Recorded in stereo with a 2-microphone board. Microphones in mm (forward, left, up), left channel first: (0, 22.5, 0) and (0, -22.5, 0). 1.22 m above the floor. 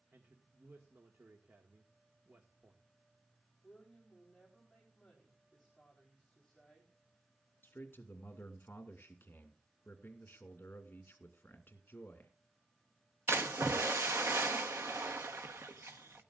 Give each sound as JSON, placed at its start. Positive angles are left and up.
{"t": 0.1, "sound": "a man speaking", "side_deg": -55, "distance_m": 1.6}
{"t": 3.6, "sound": "a woman speaking", "side_deg": 10, "distance_m": 4.0}
{"t": 7.6, "sound": "a man speaking", "side_deg": 50, "distance_m": 2.0}
{"t": 13.3, "sound": "a splash", "side_deg": -75, "distance_m": 1.1}